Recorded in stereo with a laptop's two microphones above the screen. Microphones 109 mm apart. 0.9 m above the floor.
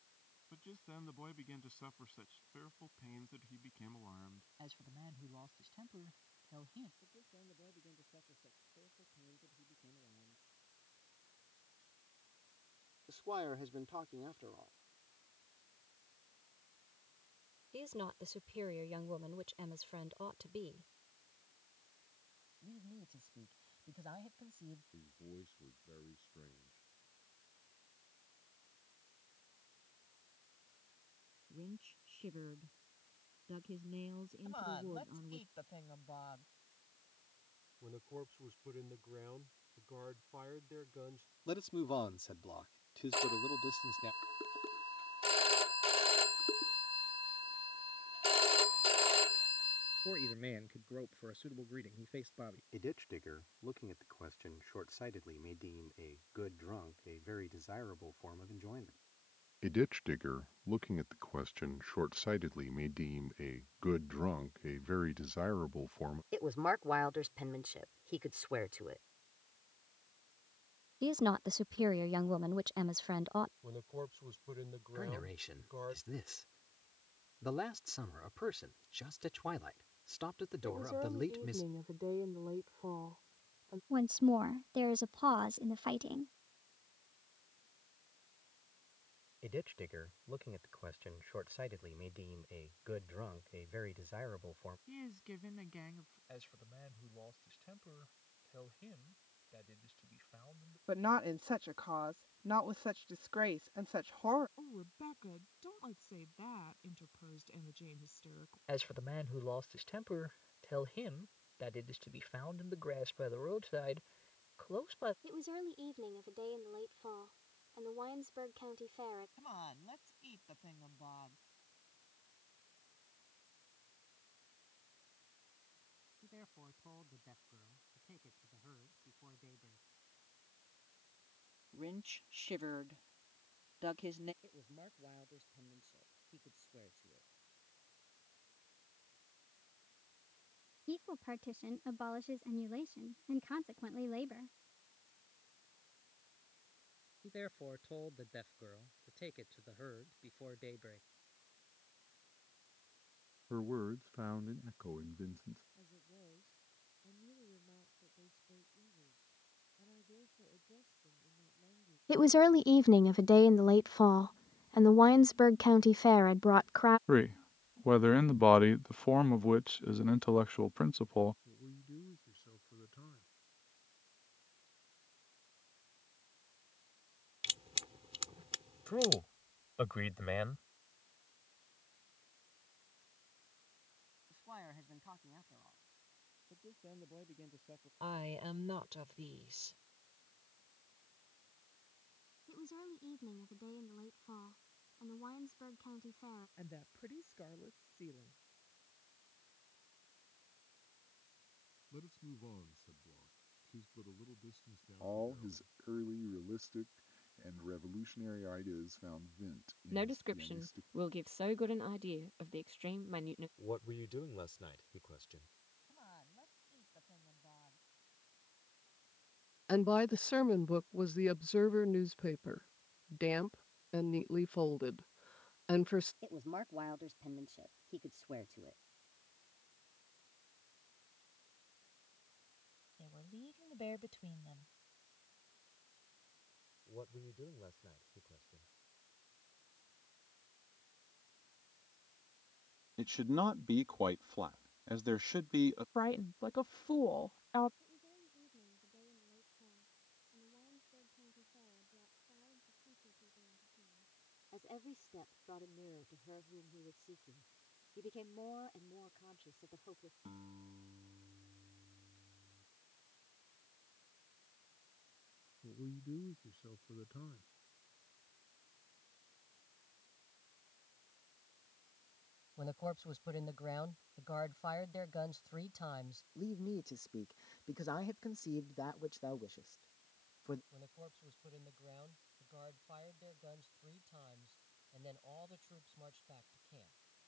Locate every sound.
0.5 s a man speaking: 10° left (ahead or behind)
4.6 s a man speaking: 45° right (ahead or behind)
7.0 s a man speaking: 80° left
13.1 s a man speaking: 65° right (ahead or behind)
17.7 s a woman speaking: 70° right (ahead or behind)
22.6 s a man speaking: 55° right (ahead or behind)
24.9 s a man speaking: 45° left (ahead or behind)
31.5 s a woman speaking: 85° right
34.5 s a woman speaking: 55° left (ahead or behind)
37.8 s a man speaking: 20° right (ahead or behind)
41.5 s a man speaking: 50° left (ahead or behind)
43.1 s a phone ringing: 60° right (ahead or behind)
50.0 s a man speaking: 10° right (ahead or behind)
52.7 s a man speaking: 30° left (ahead or behind)
59.6 s a man speaking: 10° right (ahead or behind)
66.3 s a woman speaking: 10° right (ahead or behind)
71.0 s a woman speaking: 40° right (ahead or behind)
73.6 s a man speaking: 40° right (ahead or behind)
75.0 s a man speaking: 5° right (ahead or behind)
80.6 s a woman speaking: 40° right (ahead or behind)
83.9 s a woman speaking: 45° right (ahead or behind)
89.4 s a man speaking: 15° right (ahead or behind)
94.9 s a woman speaking: 5° right (ahead or behind)
96.3 s a man speaking: 5° left (ahead or behind)
100.9 s a woman speaking: 50° right (ahead or behind)
104.6 s a woman speaking: 65° left (ahead or behind)
108.7 s a man speaking: 10° left (ahead or behind)
115.2 s a woman speaking: 50° right (ahead or behind)
119.4 s a woman speaking: 80° left
126.2 s a man speaking: 15° right (ahead or behind)
131.7 s a woman speaking: 70° right (ahead or behind)
134.4 s a woman speaking: 75° right (ahead or behind)
140.9 s a woman speaking: 15° right (ahead or behind)
147.2 s a man speaking: 5° left (ahead or behind)
153.5 s a man speaking: 25° right (ahead or behind)
155.8 s a woman speaking: 40° left (ahead or behind)
162.1 s a woman speaking: 35° left (ahead or behind)
167.1 s a man speaking: 10° left (ahead or behind)
171.4 s a man speaking: 40° left (ahead or behind)
177.4 s crushing: 70° right (ahead or behind)
178.9 s a man speaking: 10° left (ahead or behind)
184.3 s a man speaking: 15° right (ahead or behind)
186.5 s a man speaking: 5° right (ahead or behind)
188.0 s a woman speaking: 75° right (ahead or behind)
192.5 s a woman speaking: 40° left (ahead or behind)
196.6 s a woman speaking: 25° left (ahead or behind)
201.9 s a man speaking: 65° left (ahead or behind)
205.0 s a man speaking: 25° right (ahead or behind)
209.9 s a woman speaking: 65° right (ahead or behind)
213.6 s a man speaking: 50° left (ahead or behind)
215.9 s a woman speaking: 40° left (ahead or behind)
219.7 s a woman speaking: 10° left (ahead or behind)
226.2 s a woman speaking: 75° right (ahead or behind)
233.0 s a woman speaking: 70° left (ahead or behind)
236.9 s a man speaking: 45° left (ahead or behind)
243.0 s a man speaking: 40° right (ahead or behind)
245.9 s a woman speaking: 40° left (ahead or behind)
247.8 s a woman speaking: 5° left (ahead or behind)
254.5 s a woman speaking: 75° left (ahead or behind)
260.2 s a guitar: 75° right (ahead or behind)
265.6 s a man speaking: 45° left (ahead or behind)
272.6 s a man speaking: 35° left (ahead or behind)
276.4 s a man speaking: 35° left (ahead or behind)
280.7 s a man speaking: 70° right (ahead or behind)